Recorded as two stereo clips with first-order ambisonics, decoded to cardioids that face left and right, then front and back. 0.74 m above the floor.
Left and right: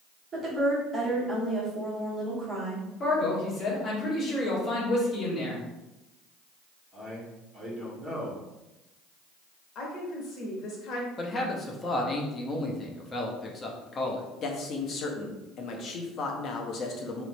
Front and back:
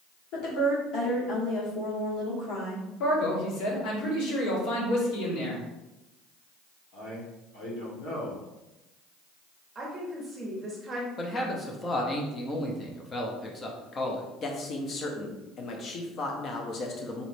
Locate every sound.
0.3 s a woman speaking: 25° right, 1.7 m
3.0 s a man speaking: 30° left, 1.4 m
6.9 s a man speaking: 5° right, 2.0 m
9.8 s a woman speaking: 110° left, 1.2 m
11.2 s a man speaking: 50° left, 0.6 m
14.4 s a man speaking: 50° left, 0.7 m